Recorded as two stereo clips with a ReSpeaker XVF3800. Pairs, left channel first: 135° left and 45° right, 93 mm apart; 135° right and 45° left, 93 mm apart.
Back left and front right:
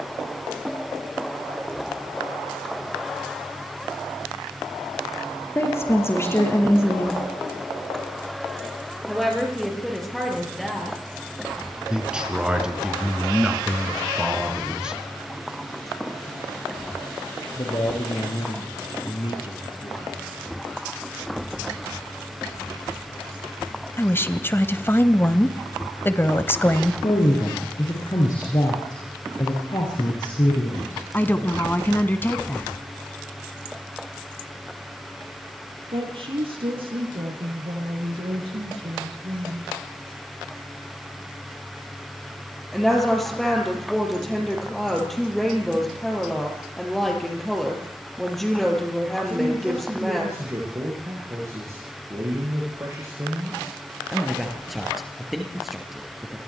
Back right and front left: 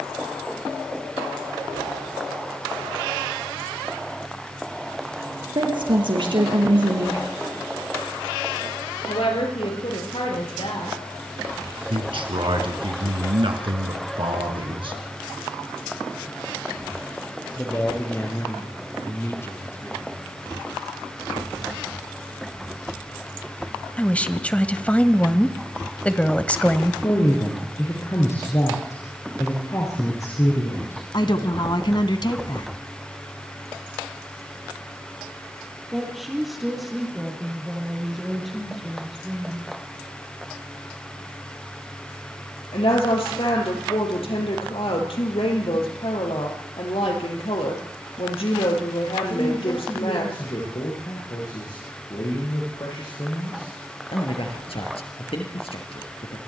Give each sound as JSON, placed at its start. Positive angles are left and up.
{"t": 5.5, "sound": "a woman speaking", "azimuth_deg": 75, "distance_m": 5.5}
{"t": 9.1, "sound": "a woman speaking", "azimuth_deg": -135, "distance_m": 6.5}
{"t": 11.9, "sound": "a man speaking", "azimuth_deg": 35, "distance_m": 4.0}
{"t": 17.6, "sound": "a man speaking", "azimuth_deg": 165, "distance_m": 6.0}
{"t": 24.0, "sound": "a woman speaking", "azimuth_deg": 165, "distance_m": 1.2}
{"t": 27.0, "sound": "a woman speaking", "azimuth_deg": 170, "distance_m": 6.5}
{"t": 31.1, "sound": "a woman speaking", "azimuth_deg": -160, "distance_m": 1.7}
{"t": 35.9, "sound": "a woman speaking", "azimuth_deg": -45, "distance_m": 7.0}
{"t": 42.7, "sound": "a woman speaking", "azimuth_deg": -135, "distance_m": 6.0}
{"t": 49.2, "sound": "a man speaking", "azimuth_deg": -100, "distance_m": 8.0}
{"t": 54.1, "sound": "a man speaking", "azimuth_deg": -130, "distance_m": 4.5}